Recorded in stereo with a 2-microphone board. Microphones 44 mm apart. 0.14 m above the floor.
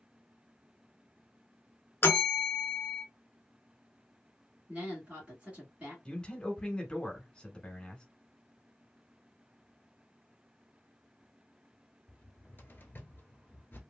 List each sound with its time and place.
2.0 s a bell: 50° left (ahead or behind), 0.5 m
4.7 s a woman speaking: 25° right (ahead or behind), 1.7 m
6.0 s a man speaking: 20° left (ahead or behind), 1.1 m
12.1 s a cupboard door: 45° left (ahead or behind), 0.8 m